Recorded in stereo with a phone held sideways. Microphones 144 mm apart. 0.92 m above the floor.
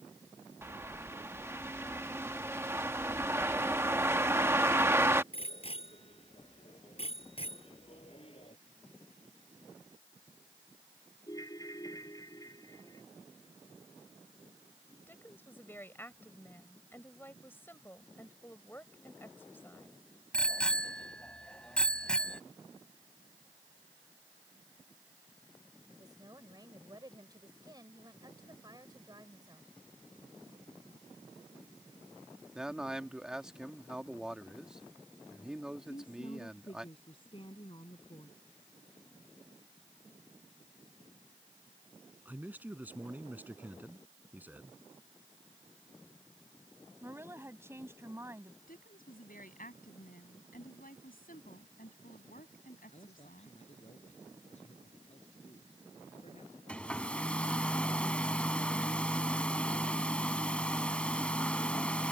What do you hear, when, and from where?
0.6 s a bird: 20° right (ahead or behind)
5.3 s a bicycle bell: 40° left (ahead or behind)
11.3 s a ringtone: 25° left (ahead or behind)
15.1 s a woman speaking: 15° left (ahead or behind)
20.3 s a bicycle bell: 5° left (ahead or behind)
25.9 s a woman speaking: 30° right (ahead or behind)
32.5 s a man speaking: 5° right (ahead or behind)
35.9 s a woman speaking: 40° left (ahead or behind)
42.2 s a man speaking: 10° right (ahead or behind)
47.0 s a woman speaking: 15° right (ahead or behind)
48.7 s a woman speaking: 85° left
52.9 s a man speaking: 50° left (ahead or behind)
56.7 s a hair dryer: 10° left (ahead or behind)